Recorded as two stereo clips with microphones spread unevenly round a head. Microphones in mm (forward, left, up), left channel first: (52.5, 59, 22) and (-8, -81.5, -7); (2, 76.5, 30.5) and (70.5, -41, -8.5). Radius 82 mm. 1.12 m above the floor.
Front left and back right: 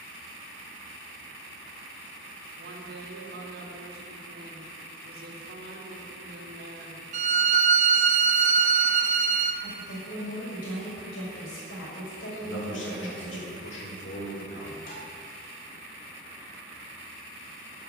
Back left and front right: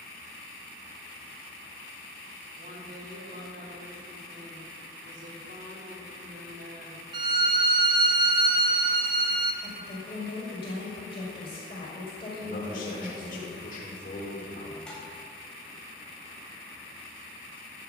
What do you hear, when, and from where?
2.6 s a woman speaking: 95° right, 3.5 m
7.1 s a violin: 105° right, 0.9 m
9.6 s a woman speaking: 70° left, 6 m
12.4 s a man speaking: 90° left, 4.5 m
14.9 s dishes clattering: 40° left, 4 m